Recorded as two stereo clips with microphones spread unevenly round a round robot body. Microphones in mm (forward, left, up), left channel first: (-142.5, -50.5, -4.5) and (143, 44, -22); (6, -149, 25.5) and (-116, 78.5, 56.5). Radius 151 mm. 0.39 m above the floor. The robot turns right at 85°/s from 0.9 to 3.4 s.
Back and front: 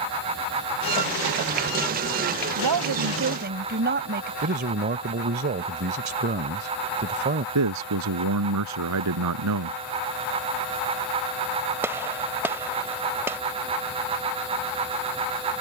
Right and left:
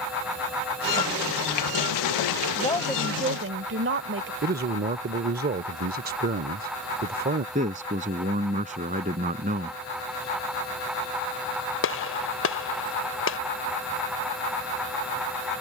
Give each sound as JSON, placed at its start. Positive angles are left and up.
{"t": 2.5, "sound": "a woman speaking", "azimuth_deg": 0}
{"t": 4.4, "sound": "a man speaking", "azimuth_deg": 65}
{"t": 7.5, "sound": "a man speaking", "azimuth_deg": 55}
{"t": 11.8, "sound": "a gunshot", "azimuth_deg": -60}